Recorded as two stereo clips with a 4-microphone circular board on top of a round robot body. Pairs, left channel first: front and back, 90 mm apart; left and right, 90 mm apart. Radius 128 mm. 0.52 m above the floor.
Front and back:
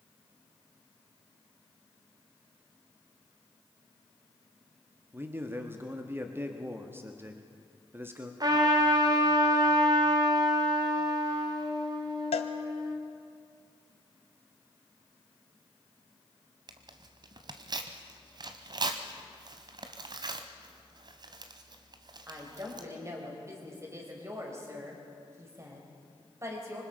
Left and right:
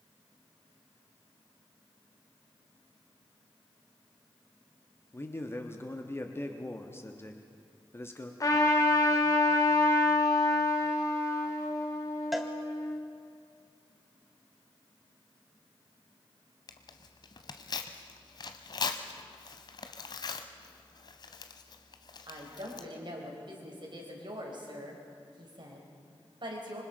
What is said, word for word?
We knew there was going to be a big war, said Dick. But it's going... I don't really know what business it is of yours, sir, he said. But it's your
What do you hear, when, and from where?
5.1 s a man speaking: 135° left, 1.5 m
8.4 s a trumpet: 140° left, 2.5 m
12.3 s a cowbell: straight ahead, 0.6 m
16.7 s tearing paper: 135° left, 0.7 m
22.3 s a woman speaking: 125° right, 3.5 m